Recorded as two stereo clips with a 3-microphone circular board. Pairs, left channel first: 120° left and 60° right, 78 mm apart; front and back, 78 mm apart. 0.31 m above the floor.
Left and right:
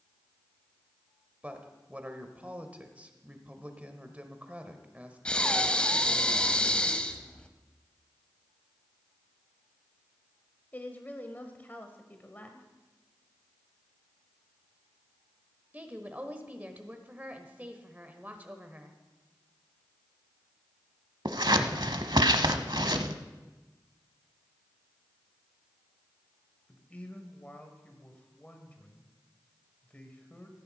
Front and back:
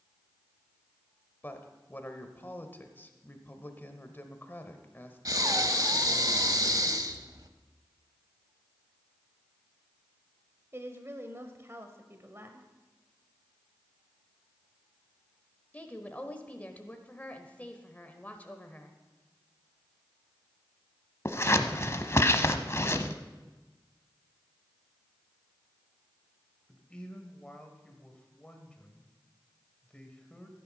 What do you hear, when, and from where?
1.4 s a woman speaking: 15° right, 1.1 m
5.2 s breathing: 165° right, 0.8 m
10.7 s a woman speaking: 165° left, 1.0 m
15.7 s a woman speaking: 35° right, 1.0 m
21.2 s scissors: 55° right, 0.7 m
26.7 s a man speaking: 65° left, 1.6 m